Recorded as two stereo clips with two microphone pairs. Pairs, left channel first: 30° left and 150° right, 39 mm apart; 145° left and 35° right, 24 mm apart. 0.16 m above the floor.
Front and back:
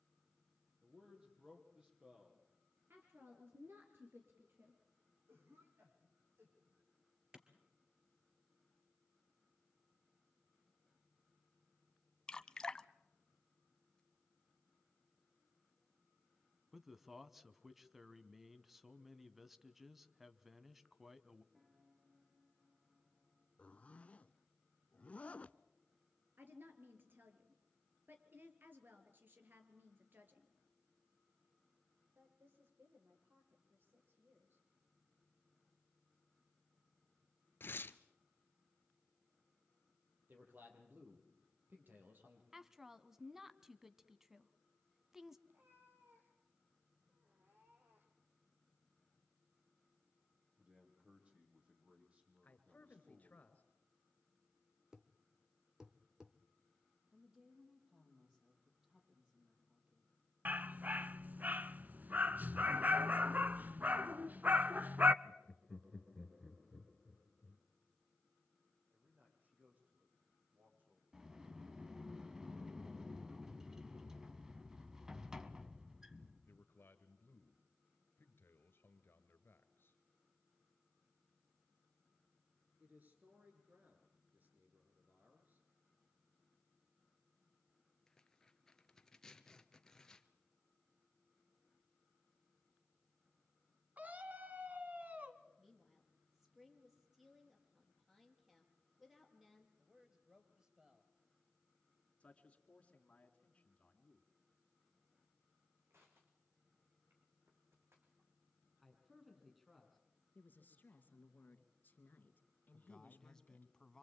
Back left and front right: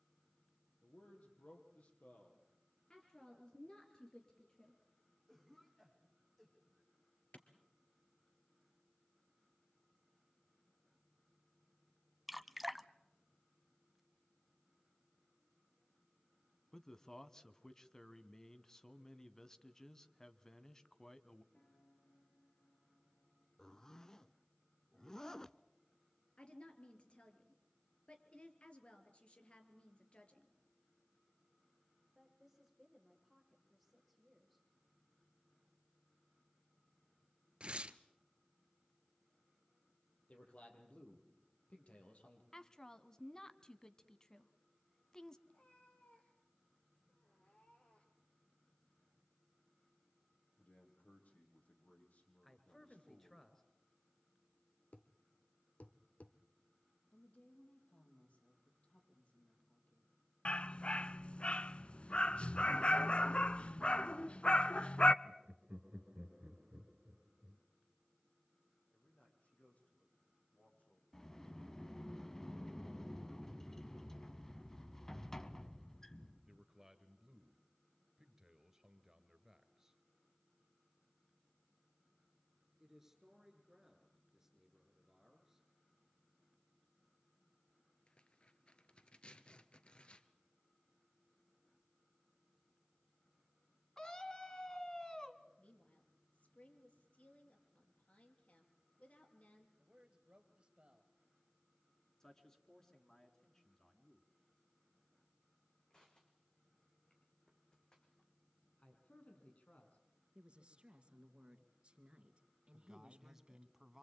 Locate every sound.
0.8 s a man speaking: 140° left, 4.5 m
2.9 s a woman speaking: 160° right, 3.5 m
5.3 s a cough: 140° right, 9.5 m
7.3 s a clap: 135° left, 2.5 m
12.3 s dripping: 45° left, 0.7 m
16.7 s a man speaking: 135° left, 1.0 m
21.5 s a piano: 135° left, 7.5 m
23.6 s a zipper: 80° left, 0.7 m
26.4 s a woman speaking: straight behind, 4 m
32.1 s a woman speaking: 125° right, 6 m
37.6 s tearing paper: 5° left, 1.0 m
40.3 s a man speaking: 175° left, 5.5 m
42.5 s a woman speaking: 145° left, 1.0 m
45.5 s a cat meowing: 175° left, 3.5 m
50.6 s a man speaking: 150° left, 6.5 m
52.4 s a man speaking: 70° left, 2.5 m
54.9 s a thud: 140° left, 1.5 m
57.1 s a woman speaking: 135° left, 5.5 m
60.5 s a dog barking: 175° left, 0.6 m
65.2 s laughter: 70° right, 3.5 m
68.9 s a man speaking: 165° left, 7.5 m
71.1 s a sliding door: 170° left, 1.2 m
76.5 s a man speaking: 35° left, 2.5 m
82.8 s a man speaking: 110° right, 8 m
88.1 s tearing paper: 105° left, 1.4 m
94.0 s a scream: 165° right, 1.6 m
95.6 s a woman speaking: 130° left, 5 m
99.8 s a man speaking: 75° right, 3.5 m
102.2 s a man speaking: 80° left, 2.5 m
105.9 s crushing: 160° right, 5 m
108.8 s a man speaking: 120° left, 6 m
110.3 s a woman speaking: straight ahead, 2.5 m
112.7 s a man speaking: 10° right, 1.5 m